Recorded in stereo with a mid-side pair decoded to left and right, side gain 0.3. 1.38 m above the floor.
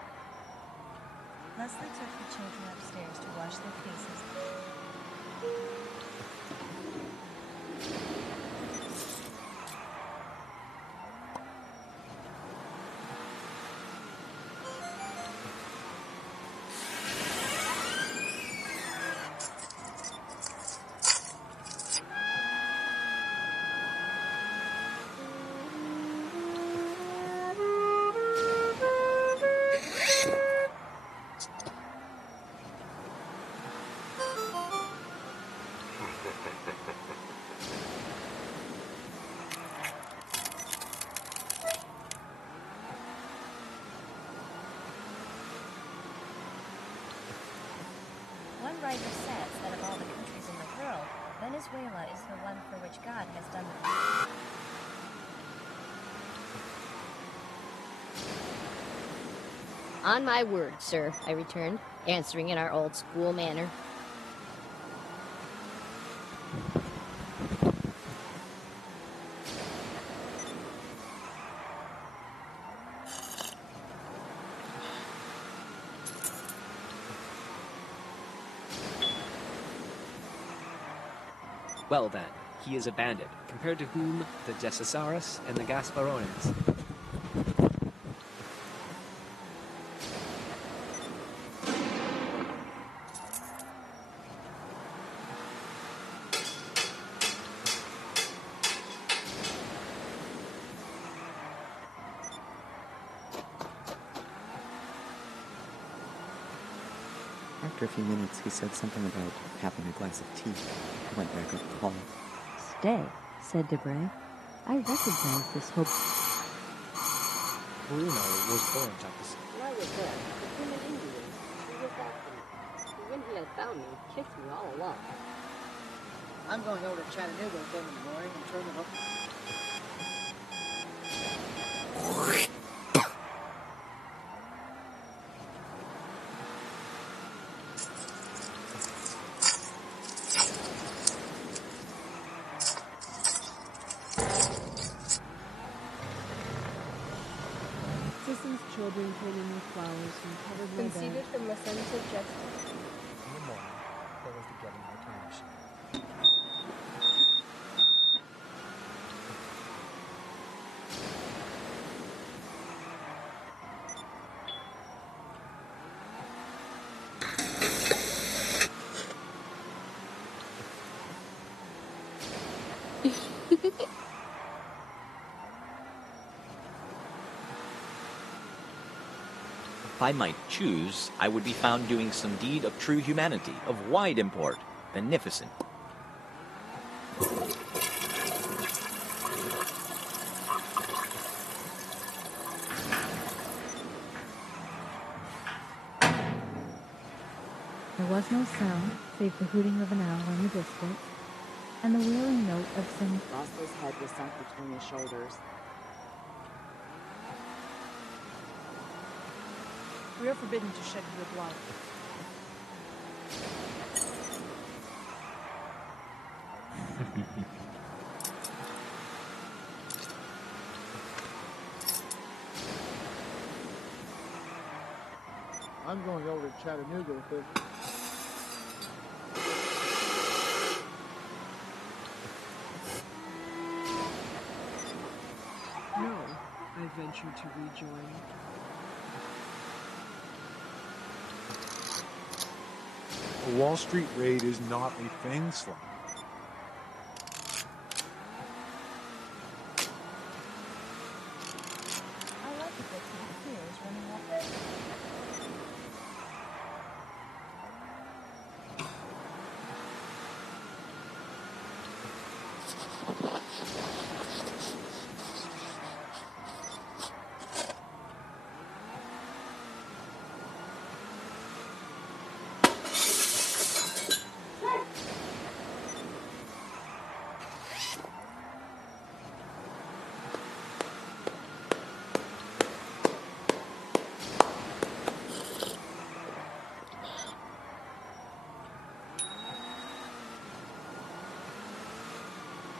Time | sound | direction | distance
1.6 | a woman speaking | 35° right | ?
4.3 | a chime | 55° right | ?
6.5 | a sliding door | 20° left | ?
8.9 | a dropped coin | straight ahead | ?
11.3 | a pop | 55° left | ?
14.6 | a ringtone | 15° right | ?
16.4 | a squeak | 60° left | ?
19.4 | tearing paper | 30° right | ?
22.1 | a trumpet | 50° left | ?
25.2 | a flute | 40° right | ?
29.7 | a zipper | 10° right | ?
31.4 | a gunshot | 65° left | ?
34.2 | a ringtone | 45° right | ?
35.9 | laughter | 15° right | ?
39.5 | a crack | 20° right | ?
41.6 | a flute | 10° left | ?
48.6 | a woman speaking | 20° left | ?
53.8 | an alarm | 50° left | ?
60.0 | a woman speaking | 60° left | ?
66.3 | breathing | 20° left | ?
73.1 | a gasp | 20° left | ?
76.1 | a dropped coin | 10° left | ?
79.0 | a piano | 30° left | ?
81.9 | a man speaking | 25° left | ?
85.6 | breathing | 40° left | ?
91.5 | an explosion | 65° right | ?
93.1 | a dropped coin | 65° right | ?
96.3 | hammering | 25° left | ?
103.3 | running footsteps | 45° left | ?
107.6 | a man speaking | 30° right | ?
112.6 | a woman speaking | 15° right | ?
114.9 | a doorbell | 70° left | ?
117.9 | a man speaking | 30° right | ?
119.5 | a man speaking | 65° right | ?
126.5 | a man speaking | 30° right | ?
128.9 | an alarm clock | 40° right | ?
131.9 | throat clearing | 15° left | ?
137.8 | tearing paper | 50° right | ?
144.2 | a sliding door | 30° right | ?
148.2 | a woman speaking | 70° right | ?
150.8 | a woman speaking | 25° left | ?
153.2 | a man speaking | 20° right | ?
155.9 | a fire alarm | 30° right | ?
164.5 | a piano | 40° left | ?
167.2 | frying | 25° left | ?
168.8 | cutlery clinking | 45° right | ?
173.0 | a giggle | 45° left | ?
180.0 | a man speaking | 15° right | ?
185.6 | a pop | 55° right | ?
187.1 | a toilet flushing | 15° left | ?
192.7 | a sliding door | 5° right | ?
198.0 | a woman speaking | straight ahead | ?
203.3 | a woman speaking | 5° right | ?
210.2 | a woman speaking | 30° right | ?
213.9 | keys jangling | straight ahead | ?
216.7 | laughter | 25° right | ?
218.2 | keys jangling | 60° left | ?
221.2 | snoring | 65° left | ?
225.8 | a man speaking | 70° left | ?
227.6 | breaking glass | 45° right | ?
229.3 | breathing | 10° left | ?
233.1 | a shout | 30° left | ?
235.9 | a woman speaking | 65° left | ?
241.5 | a camera shutter | 50° right | ?
243.4 | a man speaking | 5° left | ?
247.2 | a camera shutter | 45° right | ?
252.4 | a woman speaking | 20° left | ?
254.3 | a flute | 25° right | ?
258.8 | a snare drum | 65° left | ?
262.6 | a squeak | 10° right | ?
267.4 | cutlery clinking | 40° left | ?
272.6 | breaking glass | 15° left | ?
277.4 | a zipper | 25° right | ?
280.3 | a clap | 15° left | ?
285.3 | a gasp | 15° right | ?
289.2 | a bicycle bell | 40° right | ?